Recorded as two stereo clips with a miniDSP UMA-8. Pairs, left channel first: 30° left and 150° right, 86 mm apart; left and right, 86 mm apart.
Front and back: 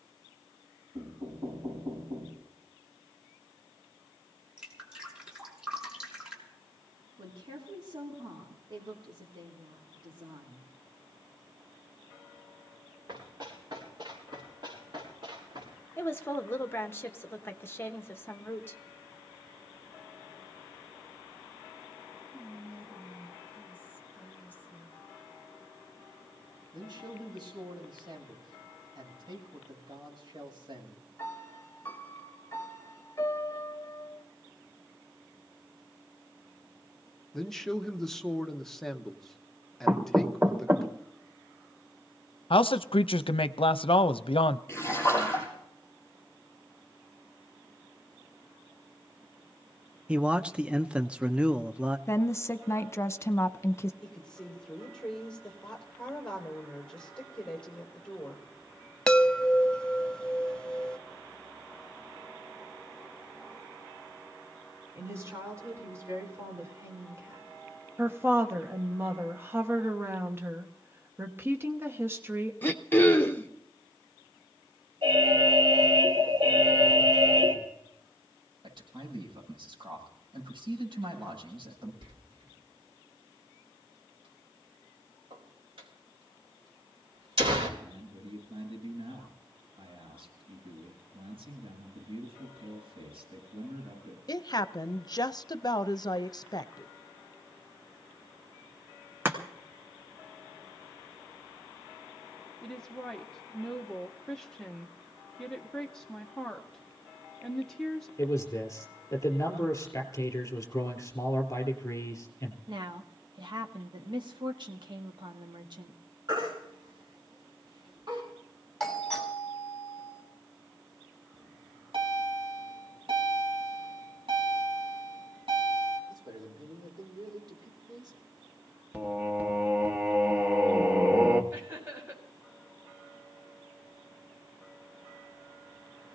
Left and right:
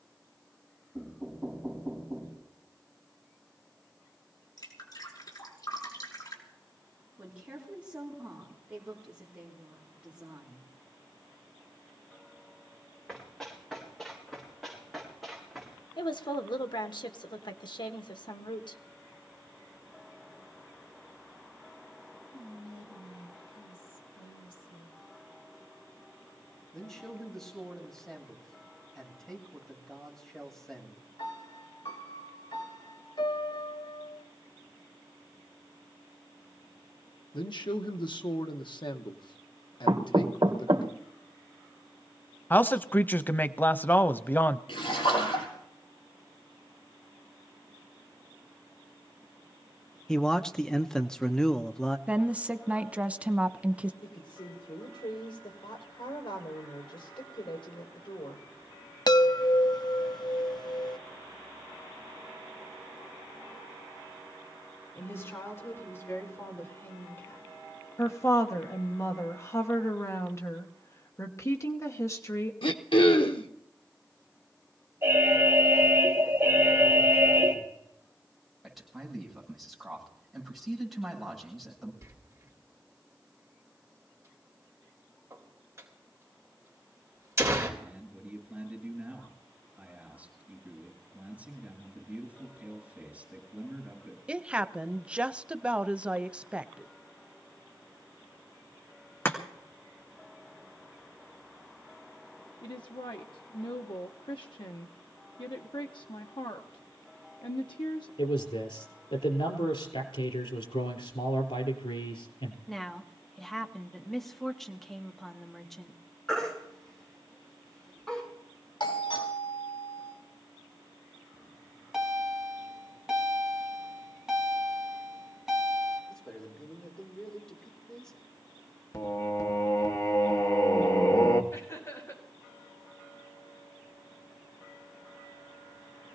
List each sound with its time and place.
0.9 s knocking: 170° right, 8.5 m
4.6 s dripping: 130° left, 4.5 m
7.2 s a woman speaking: 165° right, 3.5 m
13.1 s running footsteps: 175° left, 8.5 m; by 15.7 s straight behind, 7 m
16.0 s a woman speaking: 90° left, 1.1 m
22.3 s whispering: 95° left, 2.5 m
26.7 s a man speaking: 175° left, 7 m
31.2 s a piano: 90° left, 1.9 m
37.3 s a man speaking: 115° left, 1.1 m
39.9 s knocking: 90° right, 1.5 m
42.5 s a man speaking: 20° left, 0.6 m
44.7 s a splash: 85° left, 7 m
50.1 s a man speaking: 160° left, 0.6 m
52.1 s a woman speaking: 20° right, 0.8 m
54.0 s a woman speaking: 110° left, 5 m
59.1 s a chime: 110° left, 0.6 m
65.0 s a woman speaking: 150° left, 5 m
68.0 s a woman speaking: 145° left, 1.4 m
72.6 s throat clearing: 95° left, 1.1 m
75.0 s an alarm: 155° right, 4.5 m
78.6 s a man speaking: straight behind, 7.5 m
82.0 s a door slam: 150° right, 3.5 m
87.8 s a man speaking: 165° right, 10 m
94.3 s a woman speaking: 15° right, 0.6 m
99.2 s chopping: 150° left, 2 m
102.6 s a woman speaking: 115° left, 0.9 m
108.2 s a man speaking: 85° left, 3.5 m
112.7 s a woman speaking: 175° left, 1.6 m
116.3 s a baby crying: 170° left, 7.5 m
118.8 s a doorbell: 115° left, 5.5 m
121.3 s a bell: 175° right, 4 m
126.1 s a man speaking: 170° left, 3.5 m
128.9 s singing: 140° left, 1.5 m
131.5 s laughter: 145° left, 6.5 m